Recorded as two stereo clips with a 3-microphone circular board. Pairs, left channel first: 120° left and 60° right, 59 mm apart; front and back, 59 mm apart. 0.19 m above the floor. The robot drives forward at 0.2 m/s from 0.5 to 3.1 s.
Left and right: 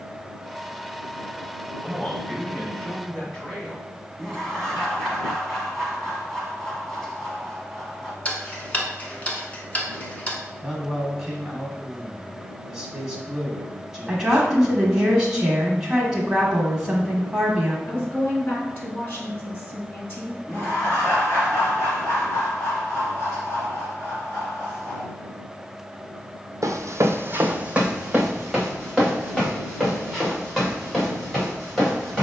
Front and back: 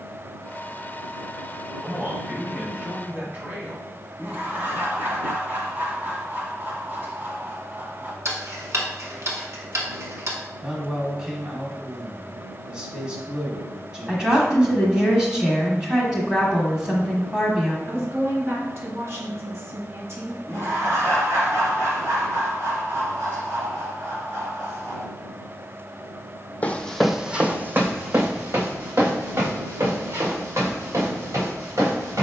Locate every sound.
1.8 s a man speaking: 175° right, 1.3 m
4.2 s laughter: 160° right, 1.3 m
8.2 s ticking: 175° left, 0.9 m
10.6 s a man speaking: 135° right, 1.1 m
14.1 s a woman speaking: 130° right, 1.0 m
17.9 s a woman speaking: 170° left, 1.7 m
20.5 s laughter: 160° left, 1.9 m
26.6 s running footsteps: 60° right, 0.5 m; by 32.2 s 160° right, 3.5 m